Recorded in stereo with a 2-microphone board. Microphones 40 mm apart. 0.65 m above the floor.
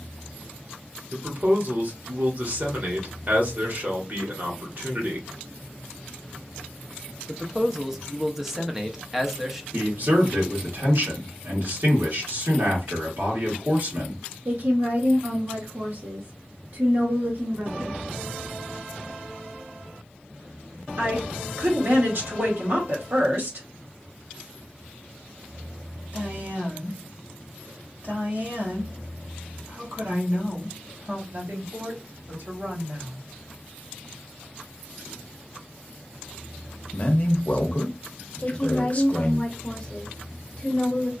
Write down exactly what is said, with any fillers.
The proposals will disseminate as there shall be an opportunity. The proposals you will disseminate as there sh- He observed it with attention, and distinguished soon after a body of horsemen. They came riding on white horses, two noble-looking brothers. I couldn't manage to wake him up at first. Diane, Diane, how could I know? Oh, nothing for it but to run now. A man named Wellgood? They came riding on white horses, two noble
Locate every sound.
1.1 s a man speaking: 50° right (ahead or behind), 1.4 m
7.3 s a man speaking: 5° right (ahead or behind), 0.7 m
9.7 s a man speaking: 60° right (ahead or behind), 1.6 m
14.4 s a woman speaking: 55° right (ahead or behind), 1.8 m
21.0 s a woman speaking: 65° right (ahead or behind), 1.7 m
26.1 s a woman speaking: 50° right (ahead or behind), 2 m
31.3 s a woman speaking: 65° right (ahead or behind), 2 m
36.9 s a man speaking: 40° left (ahead or behind), 0.9 m
38.4 s a woman speaking: 25° left (ahead or behind), 1.0 m